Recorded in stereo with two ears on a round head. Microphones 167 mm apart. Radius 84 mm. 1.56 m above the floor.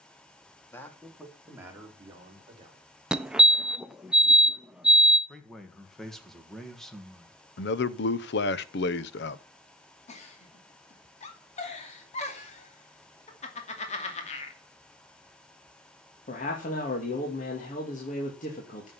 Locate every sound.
0.7 s a man speaking: 15° left (ahead or behind), 2.5 m; by 2.8 s 25° right (ahead or behind), 5 m
3.1 s a fire alarm: 5° right (ahead or behind), 0.7 m
5.3 s a man speaking: 5° left (ahead or behind), 1.9 m
7.6 s a man speaking: 65° left (ahead or behind), 0.8 m
10.1 s a giggle: 40° left (ahead or behind), 2.5 m
16.3 s a man speaking: 45° left (ahead or behind), 2.5 m